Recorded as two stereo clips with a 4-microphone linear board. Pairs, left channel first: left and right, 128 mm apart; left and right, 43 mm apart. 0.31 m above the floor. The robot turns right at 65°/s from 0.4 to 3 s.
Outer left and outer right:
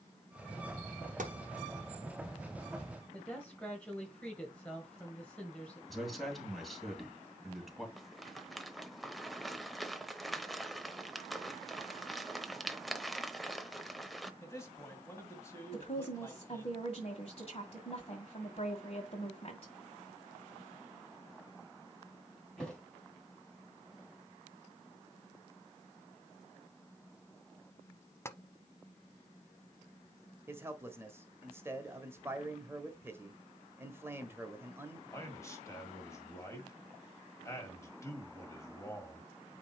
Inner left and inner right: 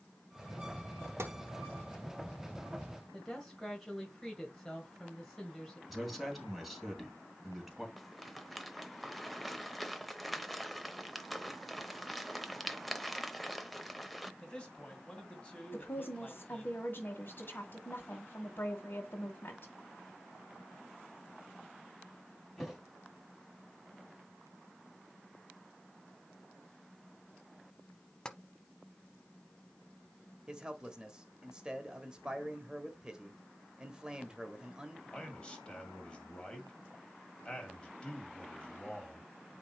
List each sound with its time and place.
1.2 s tapping: 75° right (ahead or behind), 1.8 m; by 1.3 s 85° right, 1.8 m
3.1 s a woman speaking: 10° left (ahead or behind), 1.5 m
5.9 s a man speaking: centre (ahead or behind), 2.5 m
8.0 s a rattle: centre (ahead or behind), 0.7 m
14.4 s a man speaking: 20° left (ahead or behind), 2 m
15.7 s a woman speaking: 45° left (ahead or behind), 1.9 m
22.6 s a thud: 5° left (ahead or behind), 3.5 m
28.2 s tapping: 20° left (ahead or behind), 0.8 m
30.5 s a man speaking: 20° right (ahead or behind), 1.3 m
35.1 s a man speaking: 20° left (ahead or behind), 2 m